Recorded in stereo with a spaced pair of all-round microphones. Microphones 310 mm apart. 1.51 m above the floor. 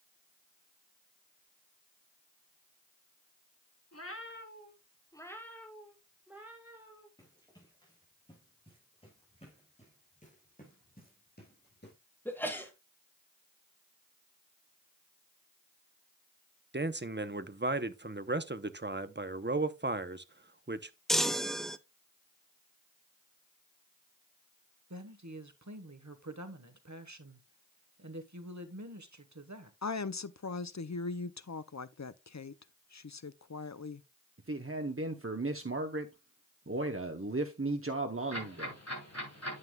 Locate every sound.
3.9 s a cat meowing: 50° left (ahead or behind), 1.3 m; by 7.1 s 10° right (ahead or behind), 4 m
7.2 s running footsteps: 10° left (ahead or behind), 6.5 m; by 11.9 s 35° left (ahead or behind), 4.5 m
12.2 s a sneeze: 5° left (ahead or behind), 1.5 m
16.7 s a man speaking: 35° right (ahead or behind), 0.7 m
21.1 s a chime: centre (ahead or behind), 0.6 m
24.9 s a woman speaking: 60° right (ahead or behind), 1.2 m
29.8 s a woman speaking: 60° left (ahead or behind), 0.5 m
34.4 s a man speaking: 45° right (ahead or behind), 0.8 m
38.3 s ticking: 55° left (ahead or behind), 6 m